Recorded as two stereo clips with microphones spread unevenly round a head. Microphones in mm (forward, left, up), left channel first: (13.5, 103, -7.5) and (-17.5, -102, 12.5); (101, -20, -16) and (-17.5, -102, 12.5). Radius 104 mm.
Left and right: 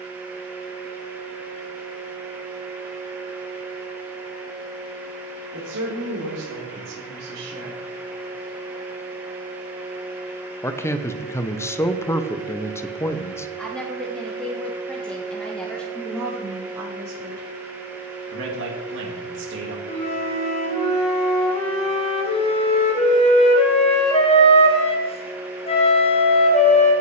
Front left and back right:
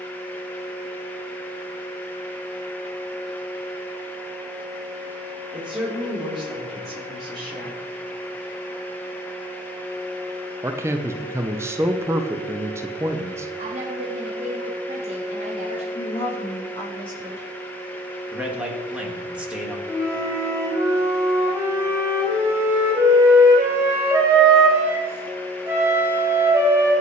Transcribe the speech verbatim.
It certainly looks like it's a piece of shell. Our camp is becoming so perfect in its appointments. I've never been in a cave with printing, and I never. You love me, I whispered. The red light blinked and stayed on.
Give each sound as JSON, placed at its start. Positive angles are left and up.
{"t": 5.5, "sound": "a woman speaking", "azimuth_deg": -70, "distance_m": 4.0}
{"t": 10.6, "sound": "a man speaking", "azimuth_deg": 160, "distance_m": 0.7}
{"t": 13.6, "sound": "a woman speaking", "azimuth_deg": 170, "distance_m": 1.4}
{"t": 15.9, "sound": "a woman speaking", "azimuth_deg": -20, "distance_m": 5.5}
{"t": 18.3, "sound": "a man speaking", "azimuth_deg": -65, "distance_m": 3.5}
{"t": 19.9, "sound": "a flute", "azimuth_deg": 145, "distance_m": 3.0}